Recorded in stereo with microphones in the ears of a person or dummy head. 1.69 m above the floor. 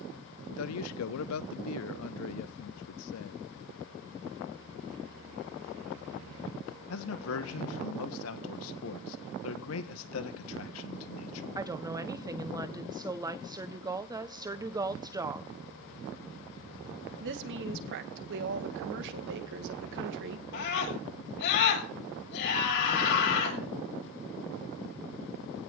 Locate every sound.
0.6 s a man speaking: 85° left, 0.5 m
6.9 s a man speaking: 80° left, 1.7 m
11.6 s a woman speaking: 15° right (ahead or behind), 1.3 m
17.2 s a woman speaking: 70° right (ahead or behind), 2 m
20.5 s a scream: 60° left (ahead or behind), 7.5 m